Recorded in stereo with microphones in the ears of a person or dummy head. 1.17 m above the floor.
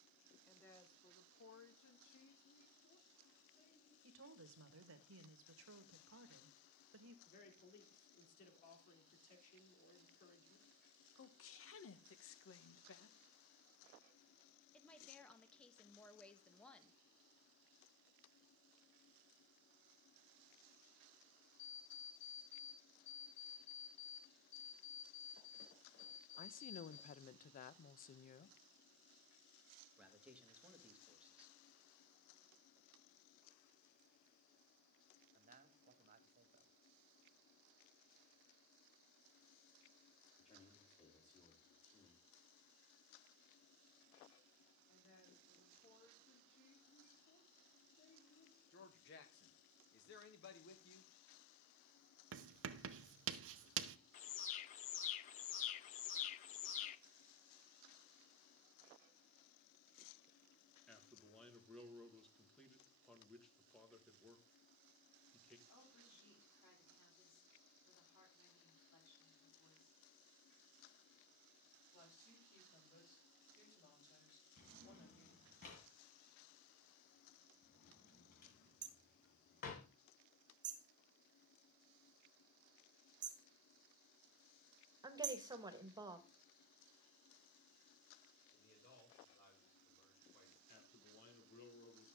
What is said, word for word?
And as for the porridge and cheese people? He told his mother that he and his betrothed had parted, but he was very polite instead of offering protection or encouragement. Oh, Kenneth, exclaimed Beth. It might bear on the case in more ways than one. I see no impediment to that, Monseigneur. Gravitation is one of these forces. And now, what am I to say about it? And then the porridge and cheese people? George Jackson, is there anybody with you? After the line of railroad was completed, upon which the father had worked, he came. Oh, Brigitte, cried the Countess, with a heart-rending inflection in her voice. Like two cucumbers, two tomatoes, one of you. I'm getting somewhat involved. After the line of railroad was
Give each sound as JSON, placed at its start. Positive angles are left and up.
{"t": 0.5, "sound": "a woman speaking", "side_deg": 5, "distance_m": 1.7}
{"t": 4.0, "sound": "a woman speaking", "side_deg": -75, "distance_m": 1.4}
{"t": 7.2, "sound": "a man speaking", "side_deg": 55, "distance_m": 2.5}
{"t": 11.2, "sound": "a woman speaking", "side_deg": 65, "distance_m": 1.2}
{"t": 14.7, "sound": "a woman speaking", "side_deg": 10, "distance_m": 1.2}
{"t": 21.6, "sound": "an alarm clock", "side_deg": 70, "distance_m": 3.0}
{"t": 26.4, "sound": "a woman speaking", "side_deg": 45, "distance_m": 0.5}
{"t": 30.0, "sound": "a man speaking", "side_deg": -5, "distance_m": 1.7}
{"t": 35.4, "sound": "a man speaking", "side_deg": -50, "distance_m": 1.3}
{"t": 40.4, "sound": "a man speaking", "side_deg": 35, "distance_m": 3.0}
{"t": 44.9, "sound": "a woman speaking", "side_deg": 50, "distance_m": 3.5}
{"t": 48.7, "sound": "a man speaking", "side_deg": 55, "distance_m": 1.6}
{"t": 52.3, "sound": "writing", "side_deg": -70, "distance_m": 0.6}
{"t": 54.1, "sound": "an alarm", "side_deg": 45, "distance_m": 0.5}
{"t": 60.9, "sound": "a man speaking", "side_deg": 5, "distance_m": 1.4}
{"t": 65.7, "sound": "a woman speaking", "side_deg": 55, "distance_m": 8.5}
{"t": 71.9, "sound": "a woman speaking", "side_deg": 55, "distance_m": 8.0}
{"t": 74.6, "sound": "a drawer", "side_deg": 55, "distance_m": 2.5}
{"t": 78.8, "sound": "hammering", "side_deg": -25, "distance_m": 1.0}
{"t": 85.0, "sound": "a woman speaking", "side_deg": -25, "distance_m": 1.3}
{"t": 88.5, "sound": "a man speaking", "side_deg": 45, "distance_m": 6.0}
{"t": 90.7, "sound": "a man speaking", "side_deg": 60, "distance_m": 3.0}